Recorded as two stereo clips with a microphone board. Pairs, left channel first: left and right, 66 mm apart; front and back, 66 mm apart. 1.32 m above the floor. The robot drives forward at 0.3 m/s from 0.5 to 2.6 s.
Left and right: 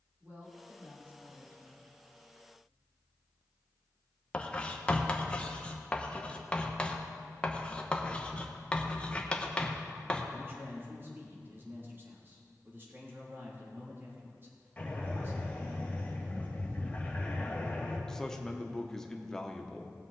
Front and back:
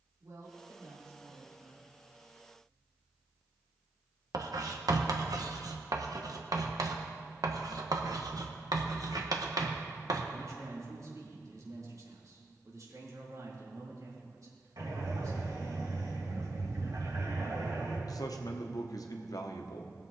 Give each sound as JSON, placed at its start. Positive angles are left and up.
{"t": 0.2, "sound": "a woman speaking", "azimuth_deg": -150, "distance_m": 3.5}
{"t": 4.3, "sound": "writing", "azimuth_deg": 160, "distance_m": 1.1}
{"t": 10.3, "sound": "a man speaking", "azimuth_deg": -145, "distance_m": 3.0}
{"t": 14.8, "sound": "breathing", "azimuth_deg": 155, "distance_m": 2.5}
{"t": 18.1, "sound": "a man speaking", "azimuth_deg": 10, "distance_m": 1.2}